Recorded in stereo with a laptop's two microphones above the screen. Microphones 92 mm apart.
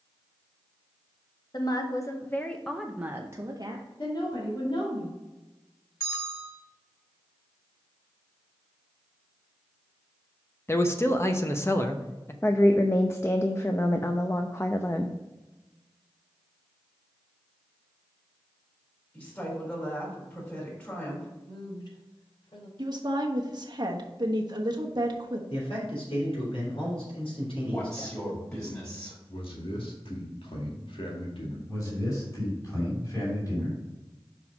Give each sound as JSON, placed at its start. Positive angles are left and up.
{"t": 1.5, "sound": "a woman speaking", "side_deg": 45, "distance_m": 1.1}
{"t": 4.0, "sound": "a woman speaking", "side_deg": 55, "distance_m": 2.0}
{"t": 6.0, "sound": "a bell", "side_deg": 30, "distance_m": 3.5}
{"t": 10.7, "sound": "a man speaking", "side_deg": 25, "distance_m": 0.7}
{"t": 12.4, "sound": "a woman speaking", "side_deg": 25, "distance_m": 0.5}
{"t": 19.1, "sound": "a woman speaking", "side_deg": 25, "distance_m": 3.5}
{"t": 21.5, "sound": "a woman speaking", "side_deg": 55, "distance_m": 3.0}
{"t": 22.8, "sound": "a woman speaking", "side_deg": -50, "distance_m": 1.2}
{"t": 25.5, "sound": "a man speaking", "side_deg": 75, "distance_m": 3.5}
{"t": 27.6, "sound": "a man speaking", "side_deg": 30, "distance_m": 3.0}
{"t": 29.3, "sound": "a man speaking", "side_deg": 65, "distance_m": 2.0}
{"t": 31.7, "sound": "a man speaking", "side_deg": 40, "distance_m": 2.5}